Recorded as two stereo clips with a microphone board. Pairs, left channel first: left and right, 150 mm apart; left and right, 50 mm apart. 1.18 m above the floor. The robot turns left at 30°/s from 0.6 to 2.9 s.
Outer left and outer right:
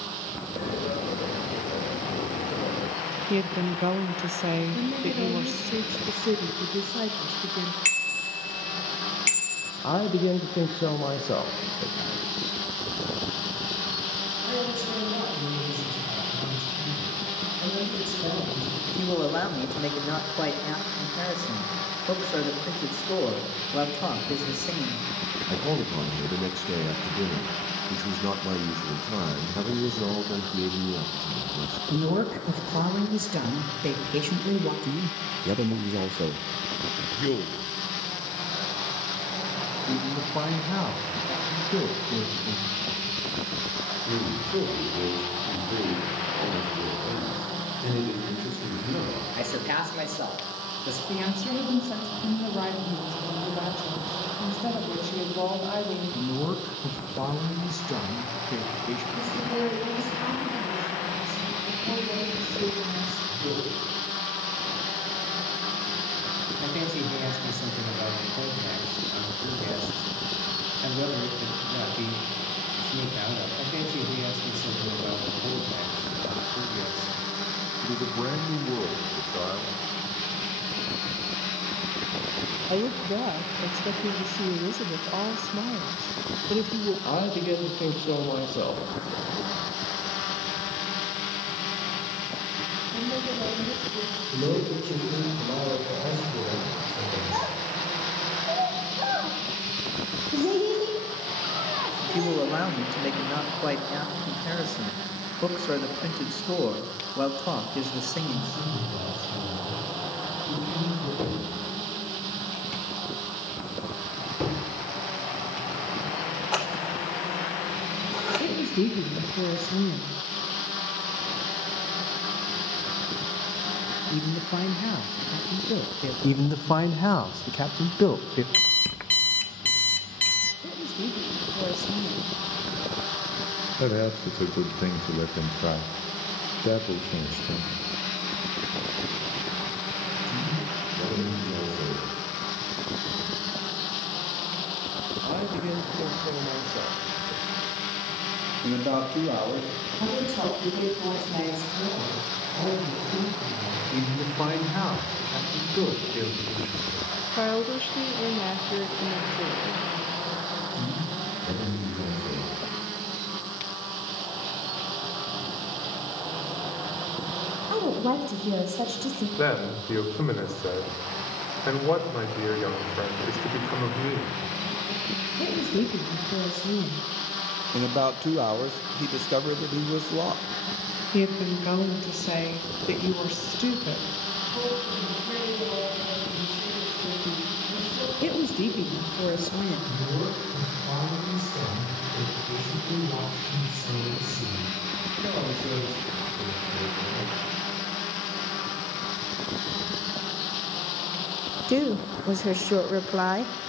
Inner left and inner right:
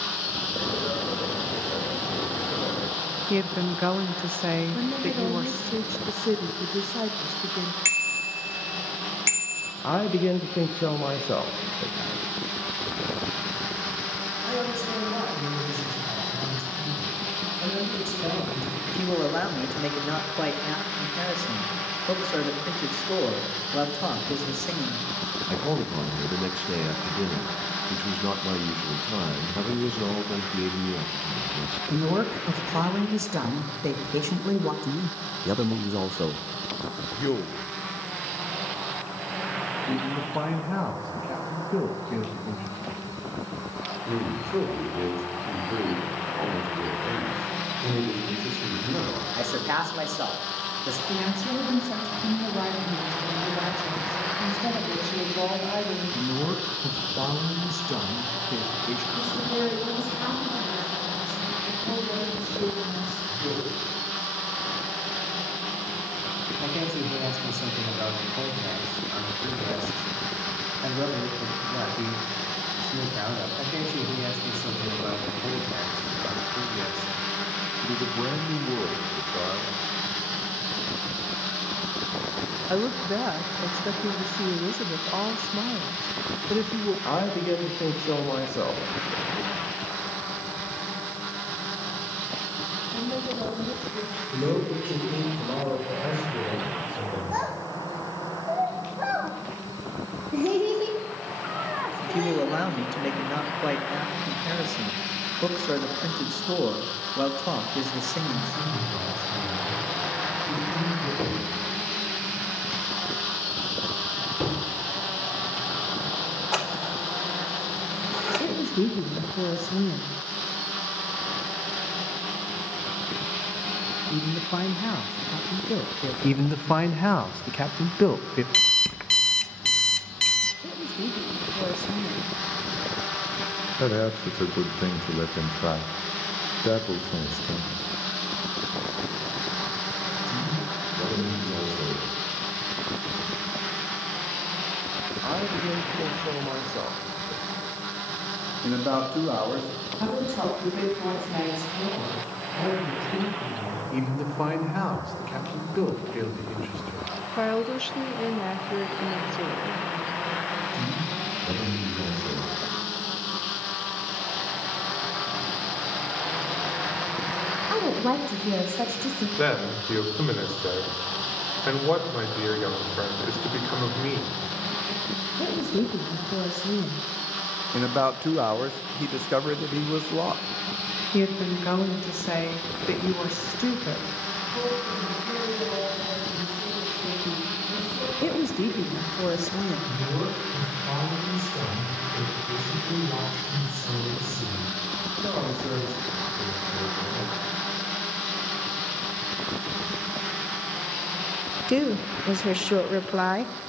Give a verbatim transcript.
Give them going to say that you are streets the city the disciples begin. I begin to think so myself. I understand now your reasons are and when you expound. If you will allow me to make a not quite apt comparison, books are the printed store, while talk is the singing. I called upon her the next day after dinner, which was not my usual time, having resolved on creating the opportunities. When the work of plowing is done, they patiently watch you. The other movies also. You. Even the fine house built is in children is very almost real things. And it is interesting to know. I surpassed myself. The answer had been sent to King the Riding Hood from the bachelors, instead of which he had bawled idly. When the work of plowing is done, they are patient. Mister Barry, I was happy to do things. The poor lady was shaking us. Good. I fancy he asked me something about the protest on the three guests. I'd rather it could not be smoothed out of. I fancy he asked me something about the poll tax on the three guests. It is a brand new world, little child. I looked back, expecting to see Elizabeth all smiles. But if you will, I began to think so myself. When will the wedding be staged? No pictures leave tomorrow for Iceville, said Emma. If you will allow me to make a not quite apt comparison, books are the printed store, while talk is the singing. Singing class, however, begins with a It was deep enough for a swim. Even the fine house the captain built fit. Even the fine house the captain built fit. It was deep enough for a swim. Perhaps it's a good thing to let them try. Dabble first, huh? To you, the other movies also. I begin to think so myself, said Alice. In about two hours, I can tell from the great poet's magazine flowers. All the interest provided. Even the fine house the captain built failed to interest her. Childishly inaccurate and absurd. To you, the other movies also. I don't like to hear of such disappointment. Then the Ocumenist said, "And what, my dear young friend, is to become of me?" It was deep enough for a swim. In about two hours, he discovered that he was lost. He had been going to say that you were stupid. Hope is an area well measured and so it should be. And so it was deep enough for a swim. When the work of plowing is done, they patiently watch and sow the seed. Nonsense, said Fairbrother. Do, was her short reply.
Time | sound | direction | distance
3.3 | a woman speaking | 45° right (ahead or behind) | 0.6 m
4.7 | a woman speaking | 75° right (ahead or behind) | 1.5 m
7.8 | a bicycle bell | 55° right (ahead or behind) | 2.5 m
9.8 | a woman speaking | 30° left (ahead or behind) | 1.1 m
14.4 | a man speaking | 65° right (ahead or behind) | 7.5 m
18.9 | a man speaking | 15° left (ahead or behind) | 2 m
25.5 | a man speaking | 25° right (ahead or behind) | 1.2 m
31.9 | a woman speaking | 75° right (ahead or behind) | 1.8 m
34.8 | a man speaking | 65° right (ahead or behind) | 0.5 m
37.1 | a man speaking | 85° left | 0.7 m
39.9 | a man speaking | 5° left (ahead or behind) | 1.9 m
44.1 | a man speaking | 70° right (ahead or behind) | 3.5 m
49.4 | a man speaking | 80° right | 2.5 m
51.1 | a woman speaking | 5° left (ahead or behind) | 3.5 m
56.1 | a woman speaking | 5° left (ahead or behind) | 1.5 m
59.1 | a woman speaking | 20° right (ahead or behind) | 8.5 m
63.3 | a man speaking | 50° right (ahead or behind) | 7.5 m
66.6 | a man speaking | 80° right | 2 m
73.6 | a man speaking | 55° right (ahead or behind) | 3 m
77.8 | a man speaking | 5° right (ahead or behind) | 1.1 m
82.7 | a woman speaking | 45° right (ahead or behind) | 0.7 m
87.0 | a woman speaking | 60° left (ahead or behind) | 1.7 m
92.9 | a woman speaking | 30° right (ahead or behind) | 3.5 m
94.3 | a man speaking | 35° right (ahead or behind) | 5.5 m
97.3 | a child speaking | 25° right (ahead or behind) | 2 m
102.0 | a man speaking | 5° left (ahead or behind) | 1.3 m
108.3 | a man speaking | 70° right (ahead or behind) | 9 m
111.2 | a cupboard door | 5° right (ahead or behind) | 4 m
116.5 | scissors | 5° right (ahead or behind) | 4 m
118.4 | a woman speaking | 75° left (ahead or behind) | 0.9 m
124.1 | a man speaking | 70° left (ahead or behind) | 0.6 m
126.2 | a man speaking | 30° left (ahead or behind) | 0.8 m
128.5 | an alarm clock | 10° left (ahead or behind) | 0.6 m
130.6 | a woman speaking | 25° left (ahead or behind) | 1.7 m
133.8 | a man speaking | 75° left (ahead or behind) | 0.9 m
140.3 | a man speaking | 85° right | 5 m
145.2 | a woman speaking | 85° right | 1.3 m
148.6 | a man speaking | 55° right (ahead or behind) | 1.9 m
150.0 | a woman speaking | 35° right (ahead or behind) | 6.5 m
151.7 | a man speaking | 30° right (ahead or behind) | 9.5 m
153.9 | a man speaking | 5° left (ahead or behind) | 3 m
157.4 | a woman speaking | 10° left (ahead or behind) | 0.8 m
160.7 | a man speaking | 65° right (ahead or behind) | 6 m
167.7 | a woman speaking | 45° right (ahead or behind) | 1.8 m
169.4 | a man speaking | 20° left (ahead or behind) | 2.5 m
175.4 | a woman speaking | 80° left | 1.4 m
177.7 | a man speaking | 45° right (ahead or behind) | 0.7 m
181.1 | a woman speaking | 50° left (ahead or behind) | 1.8 m
184.5 | a woman speaking | 15° right (ahead or behind) | 10 m
188.2 | a woman speaking | 70° left (ahead or behind) | 1.6 m
189.9 | a woman speaking | 60° right (ahead or behind) | 6 m
195.2 | a man speaking | 60° right (ahead or behind) | 7 m
201.7 | a woman speaking | 20° right (ahead or behind) | 0.7 m